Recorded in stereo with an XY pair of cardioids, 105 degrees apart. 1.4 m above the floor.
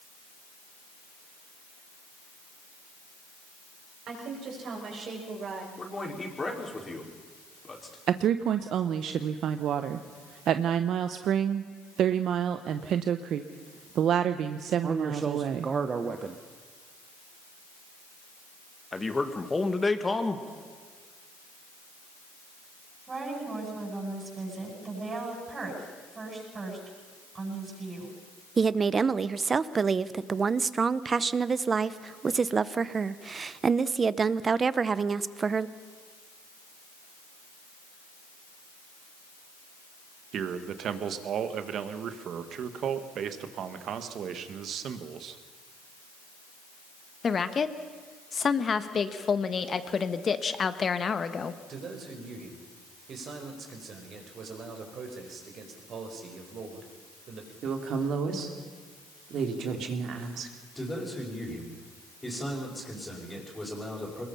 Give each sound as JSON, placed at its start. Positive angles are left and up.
{"t": 4.1, "sound": "a woman speaking", "azimuth_deg": -65, "distance_m": 7.5}
{"t": 5.8, "sound": "a man speaking", "azimuth_deg": 25, "distance_m": 4.5}
{"t": 8.1, "sound": "a woman speaking", "azimuth_deg": -70, "distance_m": 0.7}
{"t": 14.8, "sound": "a man speaking", "azimuth_deg": -40, "distance_m": 1.0}
{"t": 18.9, "sound": "a man speaking", "azimuth_deg": 20, "distance_m": 1.9}
{"t": 23.1, "sound": "a woman speaking", "azimuth_deg": -35, "distance_m": 9.0}
{"t": 28.6, "sound": "a woman speaking", "azimuth_deg": -35, "distance_m": 0.8}
{"t": 40.3, "sound": "a man speaking", "azimuth_deg": -65, "distance_m": 1.7}
{"t": 47.2, "sound": "a woman speaking", "azimuth_deg": 35, "distance_m": 1.5}
{"t": 51.7, "sound": "a man speaking", "azimuth_deg": -55, "distance_m": 5.0}
{"t": 57.6, "sound": "a woman speaking", "azimuth_deg": -65, "distance_m": 3.0}
{"t": 60.8, "sound": "a man speaking", "azimuth_deg": 10, "distance_m": 5.5}